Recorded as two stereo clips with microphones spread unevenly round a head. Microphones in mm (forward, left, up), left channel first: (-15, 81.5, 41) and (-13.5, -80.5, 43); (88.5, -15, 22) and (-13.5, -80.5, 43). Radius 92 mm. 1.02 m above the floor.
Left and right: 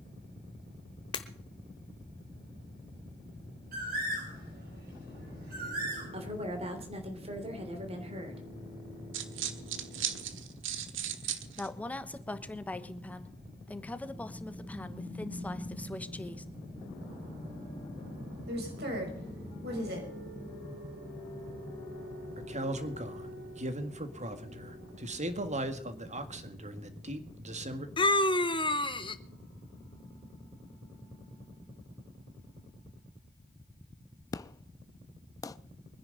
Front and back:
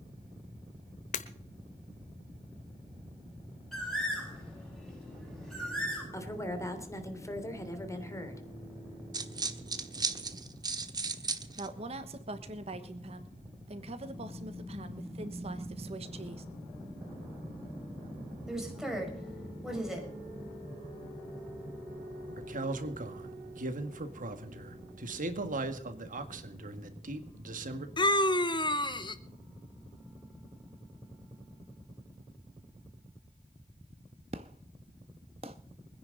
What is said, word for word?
Of her whereabouts, nothing further had ever been heard. Melt one ounce of butter in a baking pan, then cover the bottom of the pan with thin slices of Swiss cheese. There's a third. What is it? Our cows were gone, given for provender, to save the lives of the oxen during the deep December...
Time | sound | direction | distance
1.1 | breaking glass | 30° left | 1.0 m
3.7 | a bird | 55° right | 8.5 m
6.1 | a woman speaking | 35° right | 3 m
9.1 | a dropped coin | 95° right | 1.2 m
11.6 | a woman speaking | 170° left | 1.2 m
18.5 | a woman speaking | 60° right | 6 m
22.4 | a man speaking | 135° right | 1.8 m
28.0 | a scream | 45° left | 1.0 m
34.3 | an explosion | 160° left | 0.5 m